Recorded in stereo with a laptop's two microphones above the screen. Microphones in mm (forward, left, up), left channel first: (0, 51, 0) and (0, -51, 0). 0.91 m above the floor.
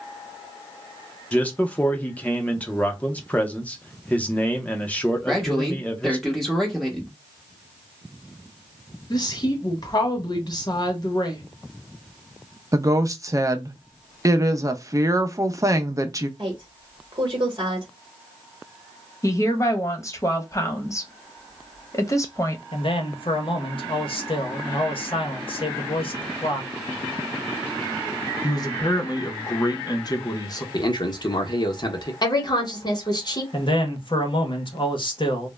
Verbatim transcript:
Just before he came into Rockland's presence, his name and a short Gradually, of his... their duties were regulated. This heat will probably decide the rain. The ghost said, "It is a fearful thing that you..." Eight. Portugal salad. He hereby wants twelve pounds. At this point... And then, for a moment, all is still, and all is silent, save the voice of the clock. He was apparently of great antiquity. So the entrance to Marheyo's Temptation. Every consciousness was cheap. And then, for a moment, all is still,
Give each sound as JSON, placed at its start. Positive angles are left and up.
{"t": 1.3, "sound": "a man speaking", "side_deg": 15, "distance_m": 0.6}
{"t": 5.3, "sound": "a man speaking", "side_deg": 0, "distance_m": 1.0}
{"t": 9.1, "sound": "a woman speaking", "side_deg": 40, "distance_m": 0.9}
{"t": 12.7, "sound": "a woman speaking", "side_deg": -30, "distance_m": 0.6}
{"t": 16.4, "sound": "a woman speaking", "side_deg": -45, "distance_m": 1.1}
{"t": 19.2, "sound": "a woman speaking", "side_deg": 30, "distance_m": 0.9}
{"t": 22.7, "sound": "a man speaking", "side_deg": 60, "distance_m": 0.8}
{"t": 28.4, "sound": "a man speaking", "side_deg": 40, "distance_m": 0.6}
{"t": 30.7, "sound": "a man speaking", "side_deg": 45, "distance_m": 0.7}
{"t": 32.2, "sound": "a woman speaking", "side_deg": 45, "distance_m": 1.0}
{"t": 33.5, "sound": "a man speaking", "side_deg": 55, "distance_m": 0.7}